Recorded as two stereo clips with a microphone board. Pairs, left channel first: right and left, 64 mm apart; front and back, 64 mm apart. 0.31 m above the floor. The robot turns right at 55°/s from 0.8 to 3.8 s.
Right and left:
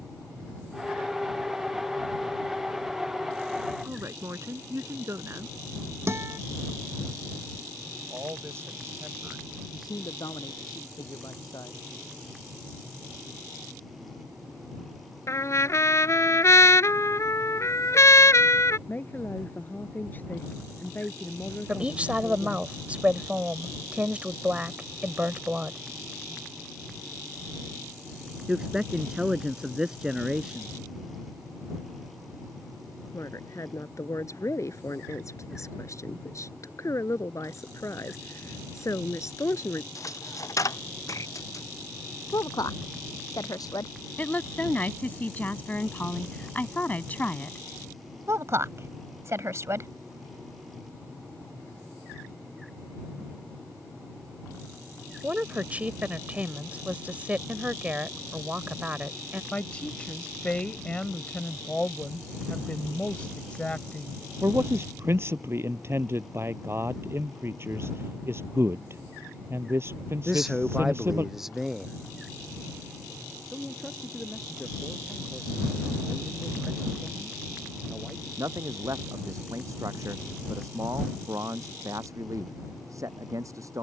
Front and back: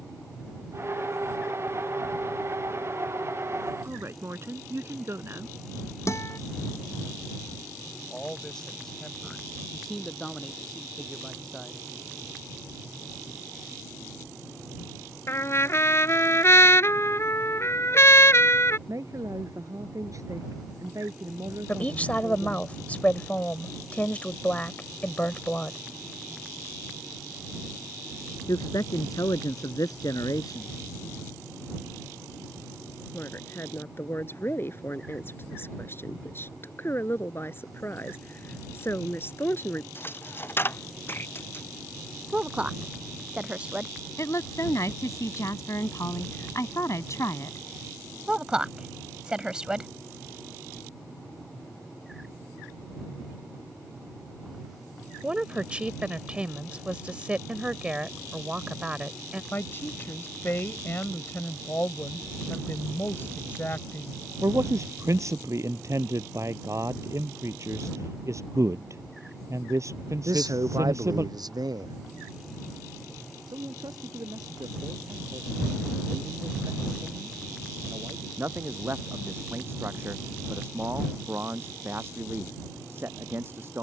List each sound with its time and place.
3.8 s a woman speaking: 130° left
6.1 s a guitar: 45° left
8.1 s a man speaking: 75° left
9.7 s a man speaking: 85° right
15.3 s a trumpet: 50° right
18.9 s a woman speaking: 150° right
21.7 s a woman speaking: 45° left
28.5 s a man speaking: 10° left
33.1 s a woman speaking: 55° right
40.0 s a dropped coin: 55° right
42.3 s a woman speaking: 110° right
44.2 s a woman speaking: 30° right
48.3 s a woman speaking: 105° left
55.2 s a woman speaking: 125° left
59.5 s a woman speaking: 30° right
64.4 s a man speaking: 140° left
70.2 s a man speaking: 175° left
73.5 s a man speaking: straight behind
78.4 s a man speaking: 125° left